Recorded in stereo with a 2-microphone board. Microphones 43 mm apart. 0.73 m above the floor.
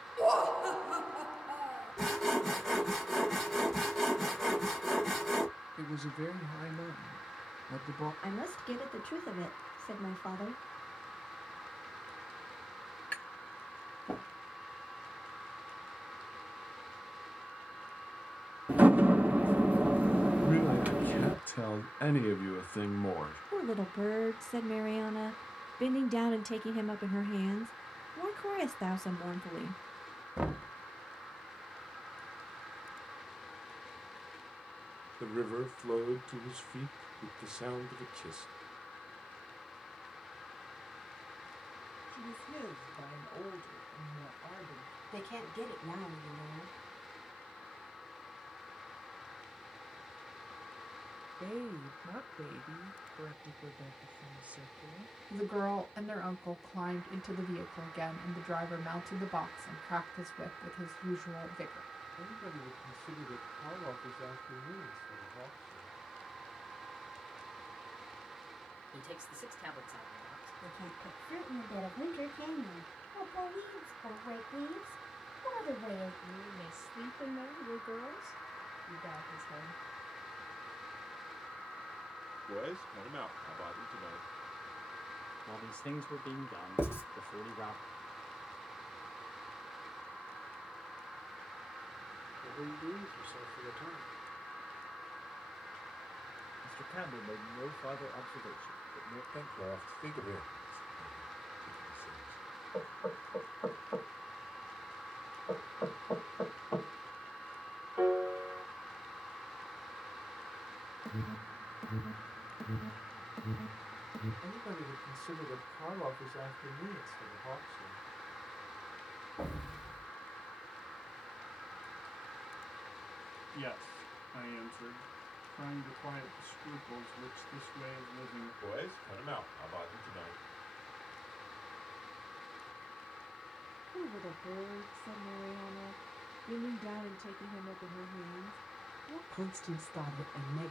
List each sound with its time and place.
0.2 s laughter: 5° left (ahead or behind), 1.0 m; by 1.9 s 45° right (ahead or behind), 0.7 m
2.0 s sawing: 10° left (ahead or behind), 1.3 m
5.8 s a man speaking: centre (ahead or behind), 0.8 m
8.2 s a woman speaking: 30° left (ahead or behind), 1.0 m
13.1 s tapping: 40° left (ahead or behind), 0.8 m
18.7 s a door slam: 40° right (ahead or behind), 0.7 m
20.4 s a man speaking: 50° left (ahead or behind), 0.7 m
23.5 s a woman speaking: 5° left (ahead or behind), 0.5 m
30.4 s knocking: 20° right (ahead or behind), 0.6 m
35.2 s a man speaking: 15° right (ahead or behind), 0.7 m
42.1 s a woman speaking: 45° left (ahead or behind), 0.9 m
45.1 s a woman speaking: 20° left (ahead or behind), 1.9 m
51.4 s a woman speaking: 30° right (ahead or behind), 0.6 m
55.3 s a woman speaking: centre (ahead or behind), 1.2 m
62.2 s a man speaking: 5° left (ahead or behind), 1.1 m
68.9 s a man speaking: 20° right (ahead or behind), 1.2 m
70.6 s a woman speaking: 60° left (ahead or behind), 1.6 m
76.2 s a woman speaking: 10° right (ahead or behind), 1.0 m
82.5 s a man speaking: 15° right (ahead or behind), 0.9 m
85.5 s a man speaking: 25° left (ahead or behind), 0.9 m
86.8 s writing: 65° left (ahead or behind), 1.0 m
92.4 s a man speaking: 30° right (ahead or behind), 1.1 m
96.6 s a man speaking: 25° left (ahead or behind), 0.6 m
99.3 s a man speaking: 55° left (ahead or behind), 1.5 m
102.7 s knocking: 55° left (ahead or behind), 1.0 m
108.0 s a piano: 40° right (ahead or behind), 1.4 m
111.0 s an alarm: 5° left (ahead or behind), 0.9 m
114.4 s a man speaking: 10° left (ahead or behind), 1.2 m
119.4 s an explosion: 40° left (ahead or behind), 1.7 m
123.5 s a man speaking: 60° left (ahead or behind), 1.5 m
128.6 s a man speaking: 50° left (ahead or behind), 1.9 m
133.9 s a woman speaking: 20° left (ahead or behind), 0.9 m
139.3 s a woman speaking: 25° left (ahead or behind), 1.3 m